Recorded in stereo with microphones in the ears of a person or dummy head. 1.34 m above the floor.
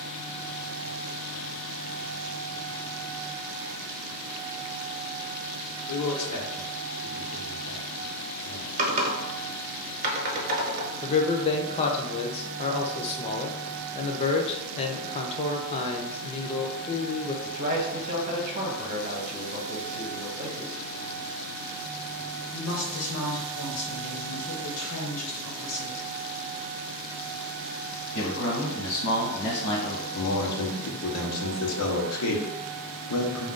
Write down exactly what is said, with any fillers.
We will expect it. The riverbank cottonwoods are also smaller, and the birch and contour pines mingle freely with the dry stitch off at a charm for her about you from those two little places. You must dismount once and hit the trend just opposite. They were grown in a small nest-like little moors and people with them since discovered escape. Welcome.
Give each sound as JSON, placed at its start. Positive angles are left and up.
{"t": 5.9, "sound": "a man speaking", "side_deg": 75, "distance_m": 1.0}
{"t": 8.8, "sound": "typing on a keyboard", "side_deg": -40, "distance_m": 0.8}
{"t": 11.0, "sound": "a man speaking", "side_deg": 30, "distance_m": 0.5}
{"t": 17.4, "sound": "a man speaking", "side_deg": -40, "distance_m": 1.0}
{"t": 22.5, "sound": "a woman speaking", "side_deg": 70, "distance_m": 1.1}
{"t": 28.1, "sound": "a man speaking", "side_deg": 70, "distance_m": 1.3}
{"t": 30.1, "sound": "a man speaking", "side_deg": 75, "distance_m": 0.8}